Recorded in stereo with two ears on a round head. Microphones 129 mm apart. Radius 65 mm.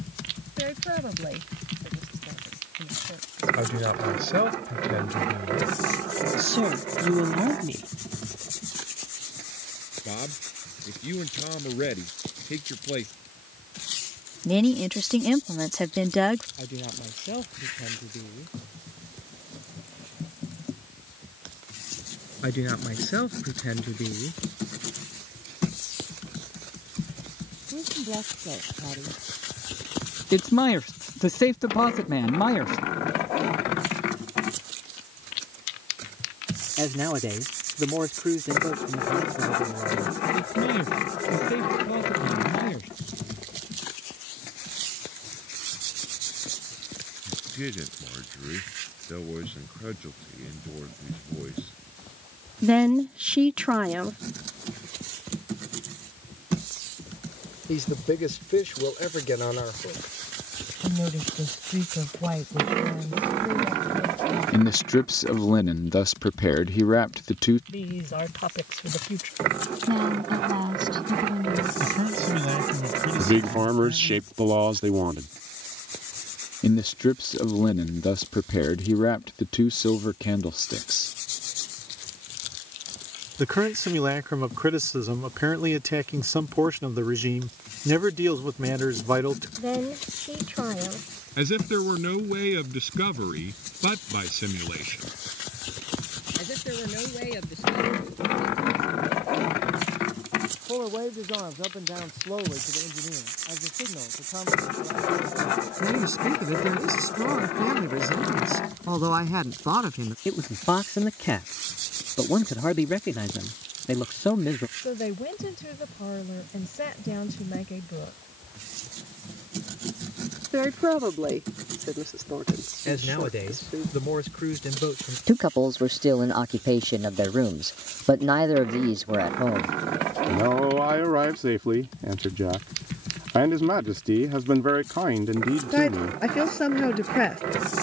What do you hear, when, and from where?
0.6 s a woman speaking: 70° right (ahead or behind)
3.6 s a man speaking: 70° right (ahead or behind)
6.4 s a woman speaking: 45° right (ahead or behind)
10.1 s a man speaking: 55° left (ahead or behind)
14.4 s a woman speaking: centre (ahead or behind)
16.6 s a man speaking: 65° left (ahead or behind)
22.4 s a man speaking: 70° left (ahead or behind)
27.7 s a woman speaking: 20° right (ahead or behind)
30.3 s a man speaking: 25° left (ahead or behind)
36.8 s a man speaking: 15° right (ahead or behind)
40.3 s a man speaking: 75° left (ahead or behind)
47.2 s a man speaking: 10° right (ahead or behind)
52.6 s a woman speaking: 10° right (ahead or behind)
57.7 s a man speaking: 50° left (ahead or behind)
60.8 s a woman speaking: 10° right (ahead or behind)
64.5 s a man speaking: 25° left (ahead or behind)
67.7 s a woman speaking: 60° left (ahead or behind)
69.9 s a woman speaking: 30° right (ahead or behind)
71.8 s a man speaking: 50° right (ahead or behind)
73.2 s a man speaking: 35° right (ahead or behind)
76.6 s a man speaking: 30° left (ahead or behind)
83.4 s a man speaking: 20° right (ahead or behind)
89.6 s a woman speaking: 10° right (ahead or behind)
91.4 s a man speaking: 75° right (ahead or behind)
96.4 s a man speaking: 70° left (ahead or behind)
100.7 s a man speaking: 25° right (ahead or behind)
105.8 s a man speaking: 20° right (ahead or behind)
110.2 s a man speaking: 15° left (ahead or behind)
114.8 s a woman speaking: 60° left (ahead or behind)
120.5 s a woman speaking: 20° right (ahead or behind)
122.8 s a man speaking: 65° left (ahead or behind)
125.3 s a man speaking: 25° right (ahead or behind)
130.3 s a man speaking: 30° right (ahead or behind)
135.7 s a woman speaking: 5° left (ahead or behind)